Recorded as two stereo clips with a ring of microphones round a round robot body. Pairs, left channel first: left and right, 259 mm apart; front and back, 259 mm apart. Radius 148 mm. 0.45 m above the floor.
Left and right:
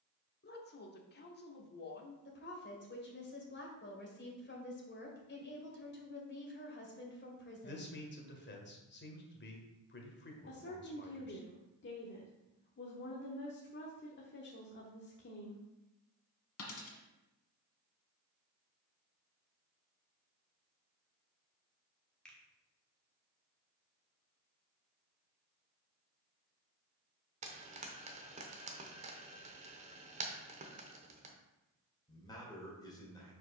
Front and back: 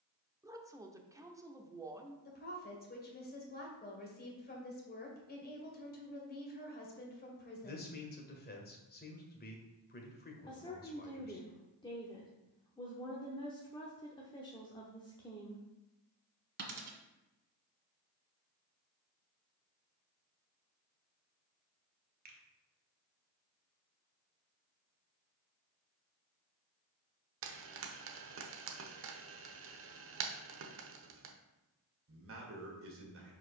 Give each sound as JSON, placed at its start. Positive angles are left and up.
{"t": 0.4, "sound": "a woman speaking", "azimuth_deg": 110, "distance_m": 1.0}
{"t": 2.2, "sound": "a woman speaking", "azimuth_deg": 50, "distance_m": 2.0}
{"t": 7.6, "sound": "a man speaking", "azimuth_deg": 50, "distance_m": 1.7}
{"t": 10.5, "sound": "a woman speaking", "azimuth_deg": 65, "distance_m": 1.0}
{"t": 16.6, "sound": "a dropped coin", "azimuth_deg": 130, "distance_m": 1.3}
{"t": 22.2, "sound": "a finger snap", "azimuth_deg": 175, "distance_m": 1.4}
{"t": 27.4, "sound": "frying", "azimuth_deg": -150, "distance_m": 0.8}
{"t": 32.1, "sound": "a man speaking", "azimuth_deg": 165, "distance_m": 2.0}